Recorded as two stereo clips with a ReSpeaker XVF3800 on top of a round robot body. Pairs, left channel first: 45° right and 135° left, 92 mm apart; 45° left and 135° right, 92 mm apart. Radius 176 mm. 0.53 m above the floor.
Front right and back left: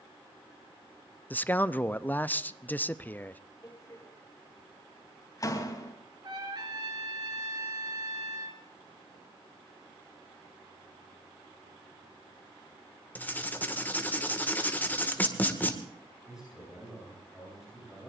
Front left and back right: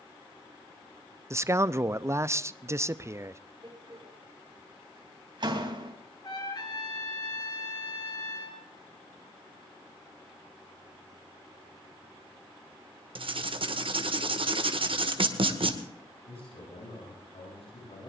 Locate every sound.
1.3 s a man speaking: 100° right, 0.7 m
3.6 s a door slam: 100° right, 3 m
6.2 s a trumpet: 90° left, 2.5 m
13.2 s writing: 115° right, 1.9 m
16.3 s a man speaking: 50° left, 9 m